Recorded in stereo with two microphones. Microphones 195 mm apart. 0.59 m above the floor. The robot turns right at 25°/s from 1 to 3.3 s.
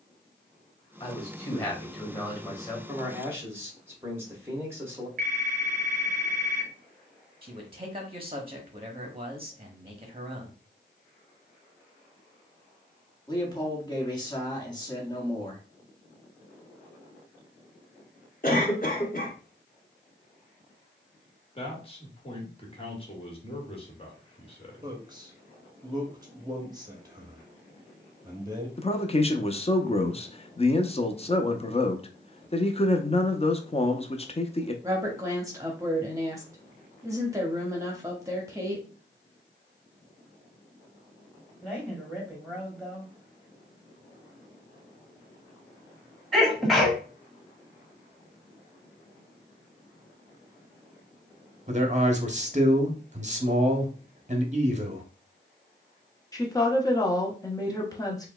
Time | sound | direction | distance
1.0 | a man speaking | 105° left | 1.4 m
2.9 | a man speaking | 25° right (ahead or behind) | 1.9 m
5.2 | a phone ringing | 50° right (ahead or behind) | 1.8 m
7.4 | a man speaking | 30° right (ahead or behind) | 0.9 m
13.3 | a man speaking | 20° left (ahead or behind) | 1.3 m
18.4 | a cough | 45° left (ahead or behind) | 1.6 m
21.6 | a man speaking | 30° left (ahead or behind) | 1.3 m
24.8 | a man speaking | 20° right (ahead or behind) | 0.8 m
28.8 | a man speaking | 30° left (ahead or behind) | 0.6 m
34.8 | a woman speaking | 15° right (ahead or behind) | 0.8 m
41.6 | a man speaking | 10° right (ahead or behind) | 2.5 m
46.3 | a sneeze | centre (ahead or behind) | 1.3 m
51.7 | a man speaking | 40° right (ahead or behind) | 1.0 m
56.3 | a woman speaking | 20° left (ahead or behind) | 1.1 m